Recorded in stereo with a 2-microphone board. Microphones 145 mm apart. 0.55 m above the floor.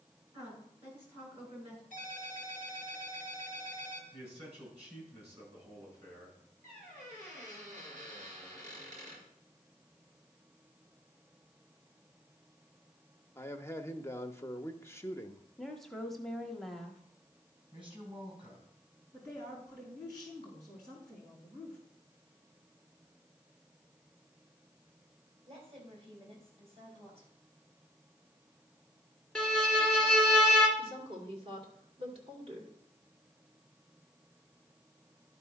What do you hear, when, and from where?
0.3 s a woman speaking: 45° right (ahead or behind), 6 m
1.9 s a ringtone: 70° right (ahead or behind), 3.5 m
4.1 s a man speaking: 45° right (ahead or behind), 5.5 m
6.6 s a squeak: 55° right (ahead or behind), 4 m
13.3 s a man speaking: 20° left (ahead or behind), 0.7 m
15.6 s a woman speaking: centre (ahead or behind), 1.2 m
17.7 s a man speaking: 35° right (ahead or behind), 4.5 m
19.1 s a woman speaking: 80° right, 4 m
25.5 s a woman speaking: 45° right (ahead or behind), 3 m
29.4 s a violin: centre (ahead or behind), 1.5 m
30.8 s a woman speaking: 40° right (ahead or behind), 2 m